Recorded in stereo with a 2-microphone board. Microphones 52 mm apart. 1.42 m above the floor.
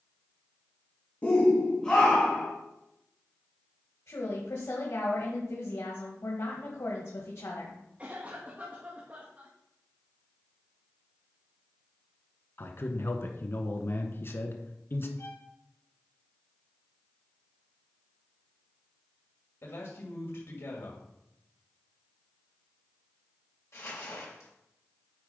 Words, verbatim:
Truly, Priscilla Gower and enthusiasm were not in accordance with each other. I couldn't help it, you know, old man, he said. Inst- At last he moved together.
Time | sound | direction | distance
1.2 | a shout | 25° left (ahead or behind) | 1.3 m
4.1 | a woman speaking | 65° left (ahead or behind) | 1.8 m
8.0 | a cough | 25° right (ahead or behind) | 1.8 m
12.6 | a man speaking | 50° left (ahead or behind) | 1.4 m
15.2 | a violin | 70° left (ahead or behind) | 3.5 m
19.6 | a man speaking | 70° left (ahead or behind) | 2 m
23.7 | crumpling | 60° left (ahead or behind) | 4 m